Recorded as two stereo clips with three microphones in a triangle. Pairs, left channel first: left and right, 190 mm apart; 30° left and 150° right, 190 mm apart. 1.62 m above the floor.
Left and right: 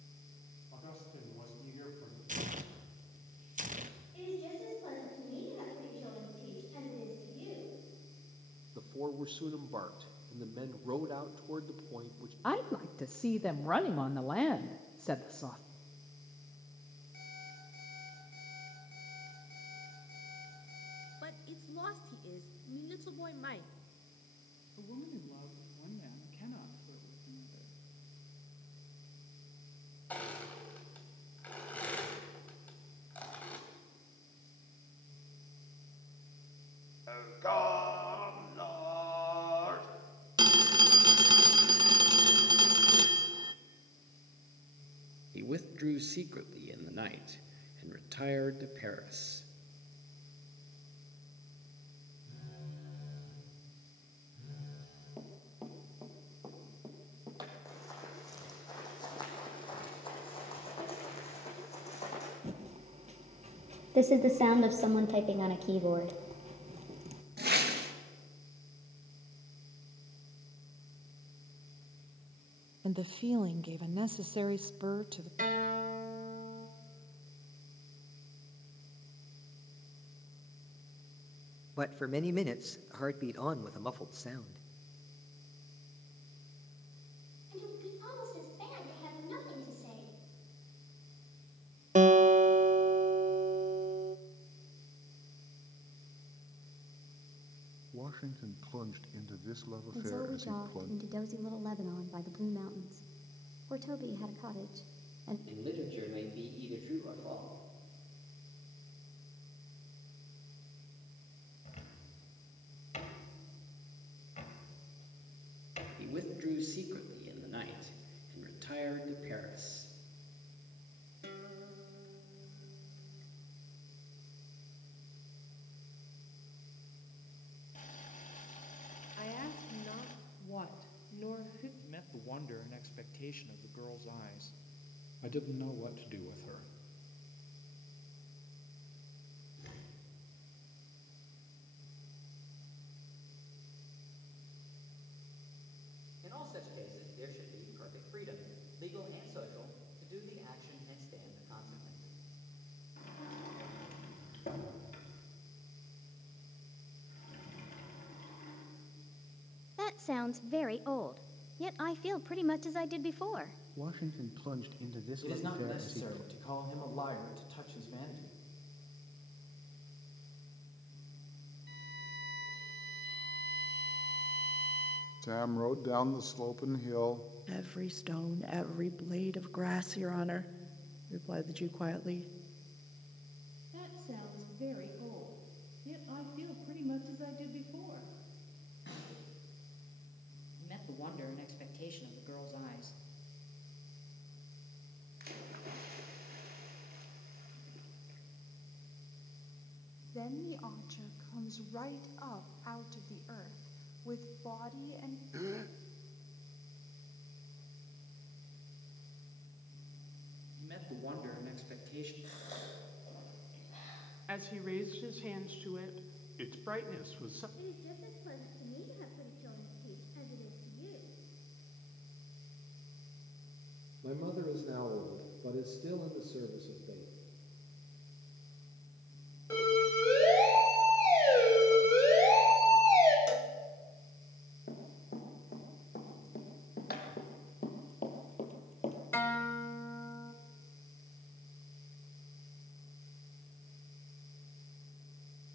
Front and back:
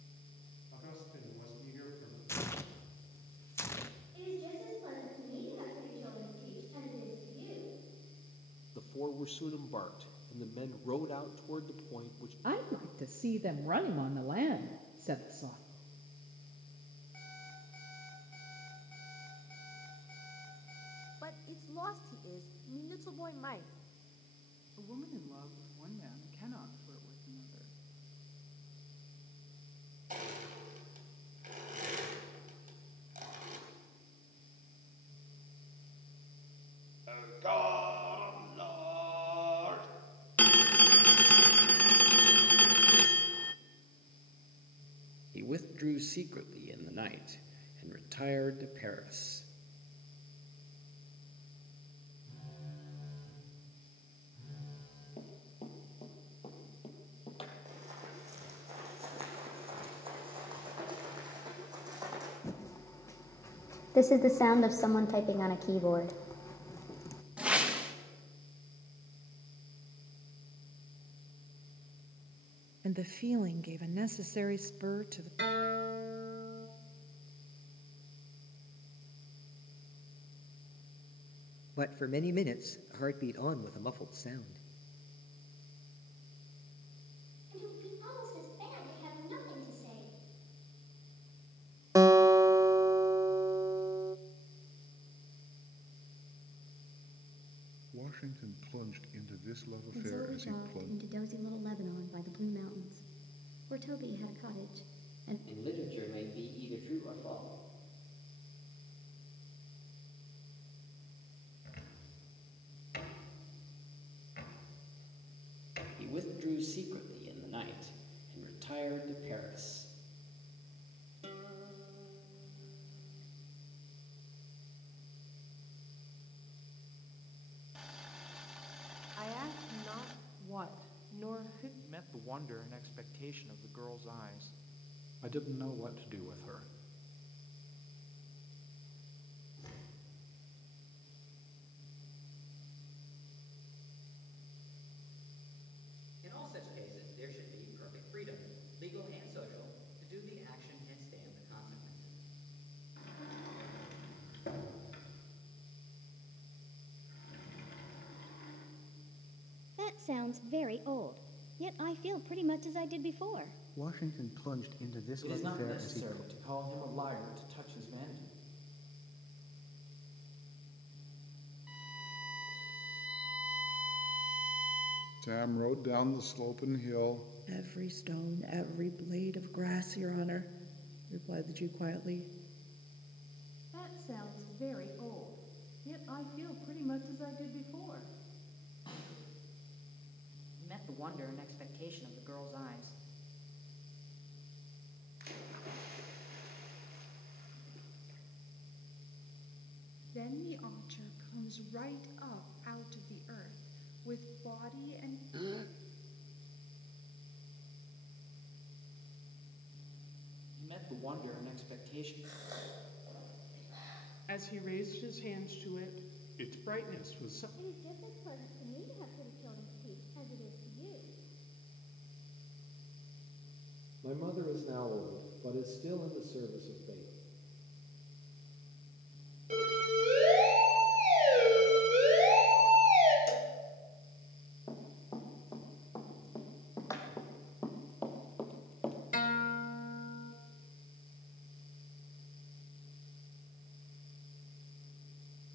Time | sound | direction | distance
0.7 | a man speaking | 35° left | 4 m
2.3 | tearing paper | 45° right | 1.1 m
4.1 | a woman speaking | 145° left | 9 m
8.8 | a man speaking | 30° right | 1.2 m
12.4 | a woman speaking | 175° left | 0.7 m
17.1 | an alarm clock | 110° left | 7 m
21.2 | a woman speaking | 100° left | 0.8 m
24.8 | a woman speaking | 130° left | 1.6 m
30.1 | crushing | 170° left | 3.5 m
37.1 | singing | 160° left | 2 m
40.4 | a phone ringing | 45° right | 0.7 m
45.3 | a man speaking | 115° right | 1.0 m
52.3 | a phone buzzing | 90° left | 9 m
55.2 | running footsteps | straight ahead | 2.5 m
57.6 | running footsteps | 165° left | 5.5 m
62.4 | typing on a keyboard | 45° right | 1.1 m
67.4 | a whoosh | 65° right | 1.8 m
72.8 | a woman speaking | 145° right | 0.5 m
75.4 | a guitar | 135° right | 2.0 m
81.8 | a man speaking | straight ahead | 0.7 m
87.5 | a woman speaking | 150° left | 9 m
92.0 | a guitar | 85° right | 0.5 m
97.9 | a man speaking | 155° right | 0.7 m
99.9 | a woman speaking | 160° right | 1.3 m
105.5 | a man speaking | 30° right | 4 m
111.7 | a cupboard door | 45° left | 3 m
116.0 | a man speaking | 95° right | 3 m
121.2 | a guitar | 100° right | 1.7 m
127.8 | boiling | 125° left | 1.5 m
129.2 | a woman speaking | 130° left | 1.5 m
131.8 | a man speaking | 130° left | 1.1 m
135.2 | a man speaking | 130° left | 1.6 m
139.6 | tearing paper | 100° left | 6 m
146.2 | a man speaking | 160° right | 4.5 m
153.0 | a sliding door | 50° left | 3.5 m
159.8 | a woman speaking | straight behind | 0.5 m
163.8 | a man speaking | 35° right | 0.8 m
165.2 | a man speaking | 150° left | 2.5 m
171.7 | a violin | 65° right | 1.0 m
175.2 | a man speaking | 25° left | 0.7 m
177.5 | a woman speaking | 175° right | 0.9 m
183.7 | a woman speaking | 50° right | 2.5 m
188.9 | a snare drum | 95° left | 6.5 m
190.6 | a man speaking | 130° left | 2.5 m
195.2 | a splash | 120° right | 2.5 m
200.1 | a woman speaking | 20° left | 1.2 m
205.3 | a gasp | 140° right | 0.8 m
210.6 | a man speaking | 95° right | 4 m
212.2 | a gasp | 140° left | 9 m
214.3 | a woman speaking | 10° right | 1.4 m
217.6 | a woman speaking | 90° left | 1.7 m
224.0 | a man speaking | 105° right | 1.5 m
229.5 | a siren | 165° left | 9.5 m
233.3 | a cowbell | 5° right | 1.7 m
234.7 | running footsteps | 95° left | 4 m
239.1 | a guitar | 15° left | 1.4 m